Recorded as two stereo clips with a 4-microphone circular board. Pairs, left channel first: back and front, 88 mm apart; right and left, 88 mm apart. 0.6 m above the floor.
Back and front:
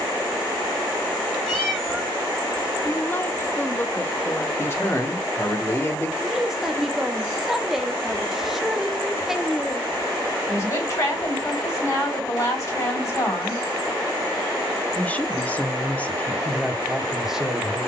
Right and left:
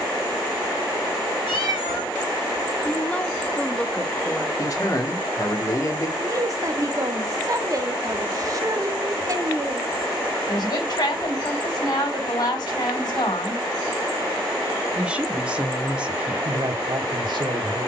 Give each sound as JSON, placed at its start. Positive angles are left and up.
{"t": 1.5, "sound": "a cat meowing", "azimuth_deg": -90, "distance_m": 3.5}
{"t": 2.9, "sound": "a woman speaking", "azimuth_deg": -155, "distance_m": 0.6}
{"t": 4.6, "sound": "a man speaking", "azimuth_deg": -125, "distance_m": 1.2}
{"t": 6.2, "sound": "a woman speaking", "azimuth_deg": 85, "distance_m": 0.7}
{"t": 10.5, "sound": "a woman speaking", "azimuth_deg": -125, "distance_m": 3.5}
{"t": 14.9, "sound": "a woman speaking", "azimuth_deg": 145, "distance_m": 0.6}
{"t": 16.4, "sound": "a man speaking", "azimuth_deg": 85, "distance_m": 1.0}